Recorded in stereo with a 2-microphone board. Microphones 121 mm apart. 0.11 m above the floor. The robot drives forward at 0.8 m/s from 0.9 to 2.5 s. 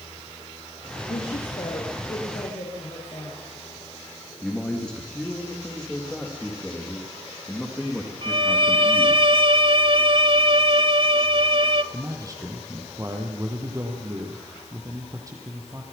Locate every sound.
1.1 s a woman speaking: 50° left (ahead or behind), 4.5 m; by 3.5 s 45° left (ahead or behind), 5.5 m
4.4 s a man speaking: 5° left (ahead or behind), 5 m
8.2 s a violin: 45° right (ahead or behind), 0.7 m
11.9 s a man speaking: 30° right (ahead or behind), 3.5 m